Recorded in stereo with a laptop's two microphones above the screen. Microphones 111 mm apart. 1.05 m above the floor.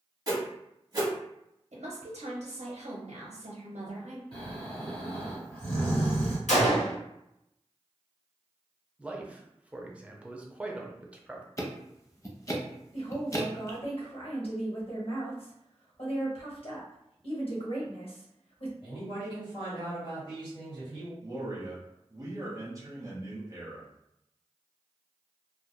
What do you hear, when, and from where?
0.3 s a whoosh: 30° right (ahead or behind), 0.8 m
1.7 s a woman speaking: 75° right (ahead or behind), 0.6 m
4.3 s snoring: 55° left (ahead or behind), 1.5 m
6.5 s a gunshot: 85° left, 0.8 m
9.0 s a man speaking: 10° right (ahead or behind), 0.5 m
11.6 s ticking: 25° left (ahead or behind), 0.6 m
12.9 s a woman speaking: 55° left (ahead or behind), 1.1 m
18.8 s a man speaking: 45° left (ahead or behind), 1.5 m
21.2 s a man speaking: 30° right (ahead or behind), 0.9 m